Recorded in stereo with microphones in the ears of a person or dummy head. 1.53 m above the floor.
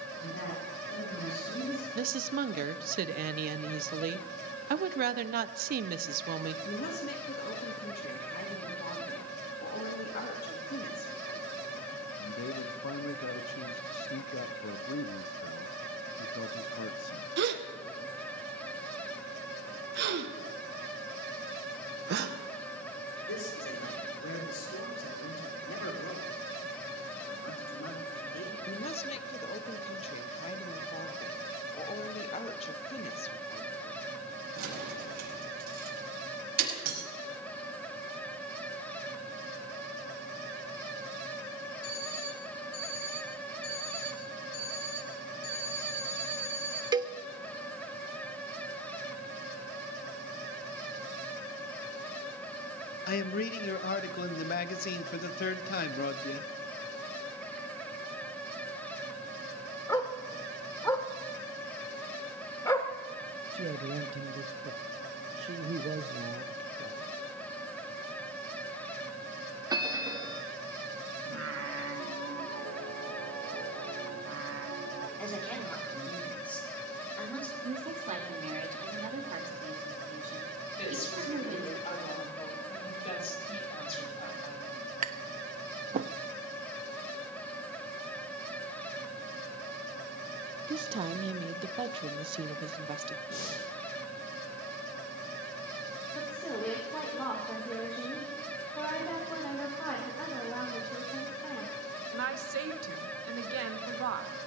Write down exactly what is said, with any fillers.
Missus Munger, said Annie uneasily, I would rather not see Missus Wilmington. We must make for the open country, hiding in the balcony, or over the arch of Phoenix. When David finally got a chance to sneak up for a breathing spell, he felt his heart sink. This is a night where the storms of winter never blow. We must make for the open country, hiding in the balcony, or over the arch of Phoenix. I am reading your article in the magazine for the third time, Rodya. She had lent him this book, she who was now gone. As I cannot convince, I must. In the sex life in marriage, as in other parts of the association, this was clearly a long hope, and at best the answer to my longing. This time he made the bedroom the scene of his investigation. But still, we have quite lost our Virginie, for our deaf went under pride to ever allow her to return to France. And I saved him, and again forgot.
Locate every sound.
0.2 s a woman speaking: 70° left (ahead or behind), 8 m
1.9 s a woman speaking: 55° right (ahead or behind), 0.7 m
6.7 s a woman speaking: 55° left (ahead or behind), 2.5 m
12.2 s a man speaking: 75° left (ahead or behind), 0.8 m
17.4 s a gasp: 70° right (ahead or behind), 1.3 m
23.3 s a man speaking: 80° left, 4 m
28.7 s a woman speaking: 30° left (ahead or behind), 1.0 m
34.6 s keys jangling: 60° right (ahead or behind), 7.5 m
36.9 s breaking glass: 55° right (ahead or behind), 5 m
41.8 s an alarm clock: 65° left (ahead or behind), 4.5 m
46.9 s a cowbell: 15° right (ahead or behind), 0.6 m
53.1 s a man speaking: 50° left (ahead or behind), 0.7 m
59.9 s a dog barking: 15° left (ahead or behind), 2.0 m
63.5 s a man speaking: 40° right (ahead or behind), 0.7 m
69.7 s a bell: 15° right (ahead or behind), 1.9 m
71.2 s singing: 85° right, 1.4 m
75.2 s a woman speaking: 5° left (ahead or behind), 4.5 m
77.6 s a woman speaking: 35° right (ahead or behind), 2.5 m
80.8 s a woman speaking: 30° left (ahead or behind), 6.5 m
85.0 s tapping: 35° right (ahead or behind), 0.6 m
90.7 s a woman speaking: 30° right (ahead or behind), 0.7 m
93.3 s breathing: 70° left (ahead or behind), 3.5 m
96.2 s a woman speaking: 10° left (ahead or behind), 2 m
102.1 s a woman speaking: 80° right, 1.4 m